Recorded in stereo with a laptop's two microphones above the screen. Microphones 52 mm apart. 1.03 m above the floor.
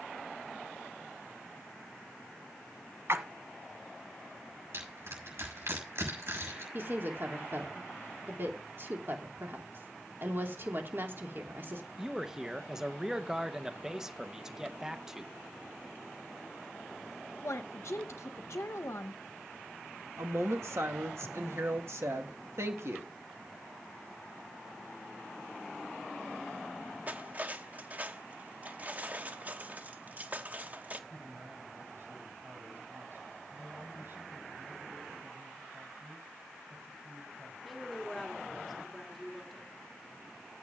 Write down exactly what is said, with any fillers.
He seems a clever fellow. A bit too clever, perhaps. And was too much master here, I suspect. You were here as a rear guard and a base for me to get back to. Wanted for Jim to keep a journal on. A moment's silence, and Harold said, "Thank you."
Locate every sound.
3.1 s a splash: 55° right (ahead or behind), 1.4 m
4.7 s crushing: 55° right (ahead or behind), 7 m
6.7 s a woman speaking: 45° right (ahead or behind), 2.5 m
12.0 s a man speaking: 10° right (ahead or behind), 0.7 m
17.4 s a woman speaking: 65° left (ahead or behind), 0.8 m
20.2 s a woman speaking: 65° right (ahead or behind), 1.7 m
27.1 s cutlery clinking: 30° right (ahead or behind), 1.1 m
31.1 s a man speaking: 55° right (ahead or behind), 7.5 m
37.6 s a woman speaking: centre (ahead or behind), 2.0 m